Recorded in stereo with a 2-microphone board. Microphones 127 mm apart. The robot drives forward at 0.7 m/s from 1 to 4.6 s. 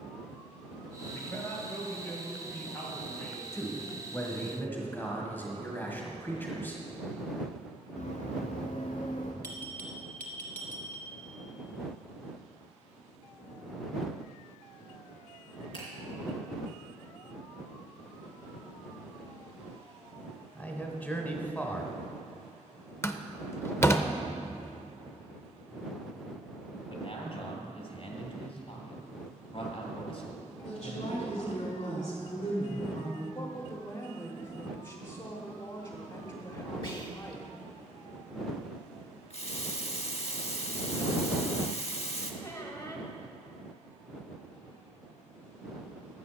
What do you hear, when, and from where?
1.1 s a man speaking: 20° left (ahead or behind), 2 m; by 3.6 s 10° left (ahead or behind), 3.5 m
3.5 s a man speaking: 25° left (ahead or behind), 1.2 m; by 6.8 s 15° left (ahead or behind), 1.8 m
8.0 s running footsteps: 70° left (ahead or behind), 2.5 m; by 9.3 s 65° left (ahead or behind), 1.8 m
9.4 s a bell: 85° right, 1.4 m
15.7 s a finger snap: 45° left (ahead or behind), 3.5 m
20.6 s a man speaking: 15° left (ahead or behind), 1.3 m
23.0 s a door slam: 20° left (ahead or behind), 0.6 m
26.9 s a man speaking: 50° left (ahead or behind), 2.5 m
30.6 s a woman speaking: 70° left (ahead or behind), 3 m
33.4 s a woman speaking: 35° left (ahead or behind), 1.1 m
36.8 s whispering: 35° left (ahead or behind), 1.3 m
39.3 s a running tap: 50° left (ahead or behind), 1.0 m
42.4 s a squeak: 25° left (ahead or behind), 1.4 m